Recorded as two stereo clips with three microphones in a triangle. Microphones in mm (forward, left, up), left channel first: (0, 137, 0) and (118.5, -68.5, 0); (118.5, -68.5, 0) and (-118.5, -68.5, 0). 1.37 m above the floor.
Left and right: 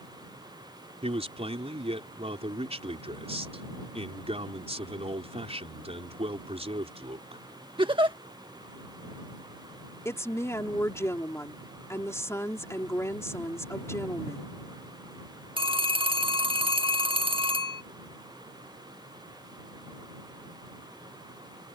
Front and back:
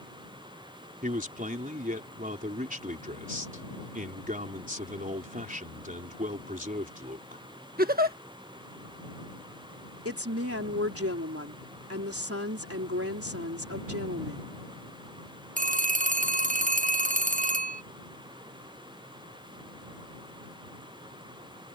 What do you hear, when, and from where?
1.0 s a man speaking: 125° right
7.8 s a giggle: 130° right
10.1 s a woman speaking: 160° right
15.6 s a phone ringing: 125° right